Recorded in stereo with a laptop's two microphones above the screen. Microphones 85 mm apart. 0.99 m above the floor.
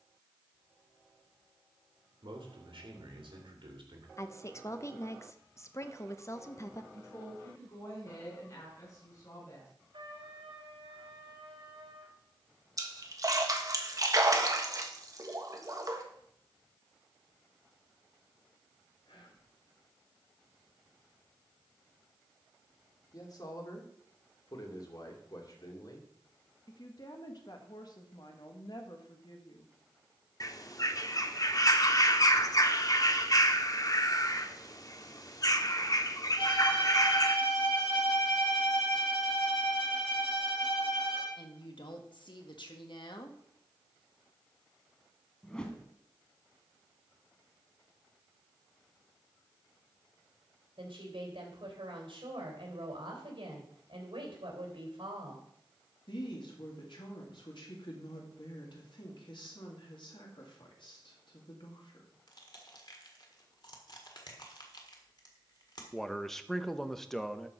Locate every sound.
2.2 s a man speaking: 80° right, 2.5 m
4.2 s a woman speaking: 35° left (ahead or behind), 0.9 m
6.9 s a woman speaking: 45° left (ahead or behind), 4 m
9.9 s a trumpet: 75° right (ahead or behind), 1.4 m
12.8 s a splash: 45° right (ahead or behind), 1.4 m
19.1 s whispering: 80° left, 3 m
23.1 s a man speaking: 50° left (ahead or behind), 2.5 m
26.7 s a woman speaking: 55° left (ahead or behind), 1.6 m
30.4 s a bird: 45° left (ahead or behind), 0.9 m
36.4 s a violin: 75° left (ahead or behind), 6 m
41.4 s a woman speaking: 65° left (ahead or behind), 1.4 m
45.4 s a whoosh: 10° left (ahead or behind), 1.5 m
50.8 s a woman speaking: 75° right (ahead or behind), 3.5 m
56.1 s a woman speaking: 70° left (ahead or behind), 2 m
62.3 s crushing: 55° left (ahead or behind), 1.4 m
65.9 s a man speaking: 5° left (ahead or behind), 0.8 m